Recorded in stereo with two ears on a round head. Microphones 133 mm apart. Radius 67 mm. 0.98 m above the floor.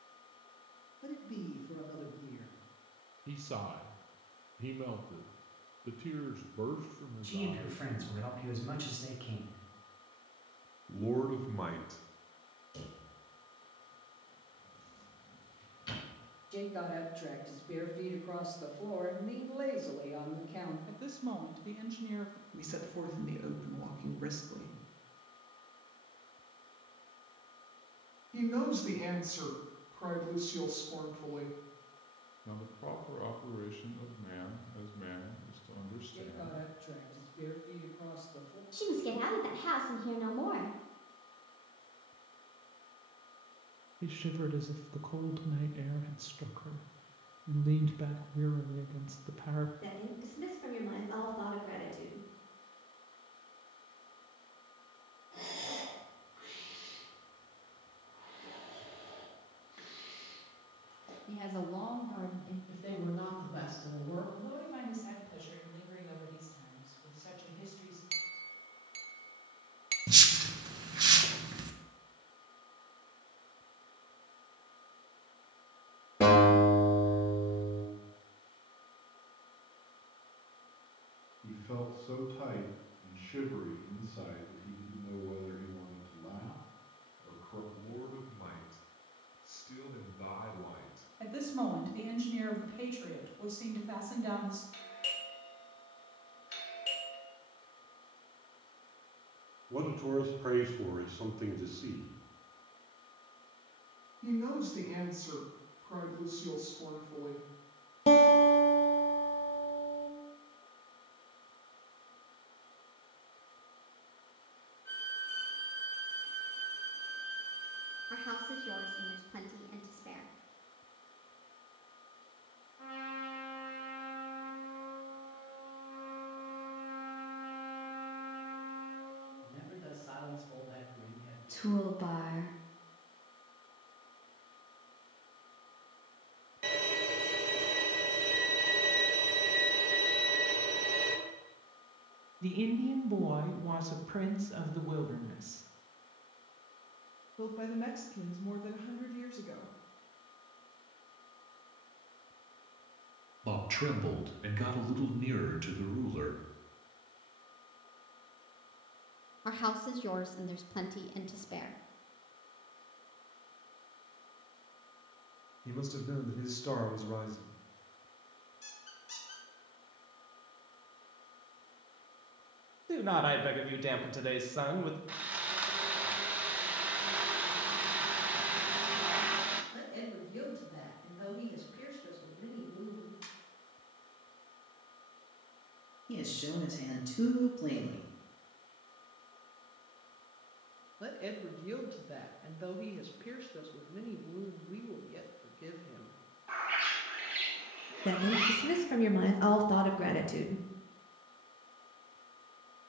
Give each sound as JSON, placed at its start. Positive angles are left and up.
{"t": 1.0, "sound": "a man speaking", "side_deg": 60, "distance_m": 1.3}
{"t": 3.3, "sound": "a man speaking", "side_deg": -50, "distance_m": 0.6}
{"t": 7.2, "sound": "a man speaking", "side_deg": -15, "distance_m": 2.0}
{"t": 10.9, "sound": "a man speaking", "side_deg": 0, "distance_m": 0.6}
{"t": 12.7, "sound": "a drawer", "side_deg": 30, "distance_m": 3.0}
{"t": 16.5, "sound": "a woman speaking", "side_deg": 5, "distance_m": 2.0}
{"t": 20.9, "sound": "a woman speaking", "side_deg": -25, "distance_m": 1.0}
{"t": 22.5, "sound": "a woman speaking", "side_deg": -65, "distance_m": 1.3}
{"t": 28.3, "sound": "a woman speaking", "side_deg": -15, "distance_m": 2.0}
{"t": 32.5, "sound": "a man speaking", "side_deg": 50, "distance_m": 0.9}
{"t": 36.1, "sound": "a woman speaking", "side_deg": 40, "distance_m": 1.9}
{"t": 38.7, "sound": "a woman speaking", "side_deg": 30, "distance_m": 1.3}
{"t": 44.0, "sound": "a woman speaking", "side_deg": -40, "distance_m": 0.6}
{"t": 49.8, "sound": "a woman speaking", "side_deg": 45, "distance_m": 2.5}
{"t": 55.3, "sound": "breathing", "side_deg": 30, "distance_m": 4.0}
{"t": 61.3, "sound": "a woman speaking", "side_deg": 30, "distance_m": 0.9}
{"t": 62.7, "sound": "a woman speaking", "side_deg": 40, "distance_m": 4.0}
{"t": 64.3, "sound": "a woman speaking", "side_deg": 45, "distance_m": 3.5}
{"t": 68.1, "sound": "a clink", "side_deg": -50, "distance_m": 0.7}
{"t": 70.1, "sound": "a whoosh", "side_deg": -30, "distance_m": 0.7}
{"t": 76.2, "sound": "a guitar", "side_deg": 15, "distance_m": 4.0}
{"t": 81.4, "sound": "a man speaking", "side_deg": 20, "distance_m": 2.0}
{"t": 87.7, "sound": "a man speaking", "side_deg": 70, "distance_m": 1.6}
{"t": 91.2, "sound": "a woman speaking", "side_deg": -15, "distance_m": 2.0}
{"t": 94.7, "sound": "a doorbell", "side_deg": 50, "distance_m": 2.0}
{"t": 99.7, "sound": "a man speaking", "side_deg": -20, "distance_m": 1.4}
{"t": 104.2, "sound": "a woman speaking", "side_deg": -20, "distance_m": 2.0}
{"t": 108.1, "sound": "a guitar", "side_deg": 45, "distance_m": 0.7}
{"t": 114.8, "sound": "a violin", "side_deg": 15, "distance_m": 2.0}
{"t": 118.1, "sound": "a woman speaking", "side_deg": -15, "distance_m": 1.4}
{"t": 122.8, "sound": "a trumpet", "side_deg": 35, "distance_m": 3.0}
{"t": 129.4, "sound": "a man speaking", "side_deg": 10, "distance_m": 4.0}
{"t": 131.5, "sound": "a woman speaking", "side_deg": 15, "distance_m": 0.9}
{"t": 136.6, "sound": "a violin", "side_deg": -60, "distance_m": 1.0}
{"t": 142.4, "sound": "a woman speaking", "side_deg": -50, "distance_m": 1.0}
{"t": 147.4, "sound": "a woman speaking", "side_deg": 45, "distance_m": 0.8}
{"t": 153.4, "sound": "a man speaking", "side_deg": -55, "distance_m": 1.2}
{"t": 159.4, "sound": "a woman speaking", "side_deg": 30, "distance_m": 0.6}
{"t": 165.7, "sound": "a man speaking", "side_deg": 20, "distance_m": 1.0}
{"t": 168.6, "sound": "a squeak", "side_deg": 45, "distance_m": 1.8}
{"t": 172.9, "sound": "a man speaking", "side_deg": -25, "distance_m": 0.8}
{"t": 175.1, "sound": "sawing", "side_deg": -10, "distance_m": 0.6}
{"t": 179.7, "sound": "a woman speaking", "side_deg": 20, "distance_m": 3.5}
{"t": 183.2, "sound": "a ringtone", "side_deg": 35, "distance_m": 4.5}
{"t": 186.1, "sound": "a man speaking", "side_deg": 45, "distance_m": 1.2}
{"t": 191.0, "sound": "a woman speaking", "side_deg": -10, "distance_m": 1.1}
{"t": 196.5, "sound": "a bird", "side_deg": -10, "distance_m": 1.2}
{"t": 198.1, "sound": "a woman speaking", "side_deg": 55, "distance_m": 0.8}